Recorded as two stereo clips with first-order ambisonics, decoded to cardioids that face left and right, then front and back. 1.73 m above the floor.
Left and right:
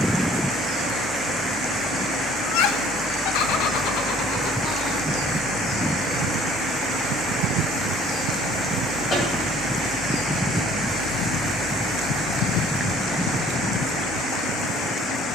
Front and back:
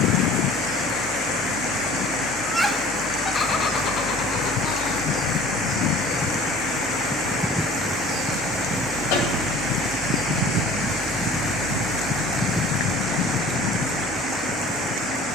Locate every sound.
2.4 s laughter: 100° left, 0.9 m; by 5.1 s 40° left, 1.9 m
9.1 s a snare drum: 20° left, 4.5 m